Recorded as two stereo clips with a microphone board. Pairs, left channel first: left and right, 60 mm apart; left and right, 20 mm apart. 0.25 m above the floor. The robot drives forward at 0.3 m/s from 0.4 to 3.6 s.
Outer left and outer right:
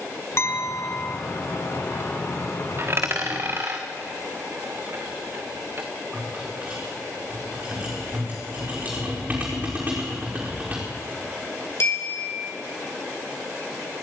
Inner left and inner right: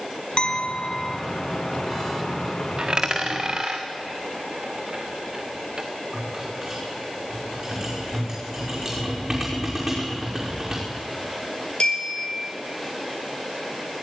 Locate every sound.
0.4 s a clink: 50° left (ahead or behind), 0.9 m
2.8 s a dropped coin: 45° right (ahead or behind), 1.8 m; by 5.9 s 40° right (ahead or behind), 2 m
6.1 s a rattle: 25° right (ahead or behind), 4.5 m
11.8 s a bell: 60° left (ahead or behind), 6 m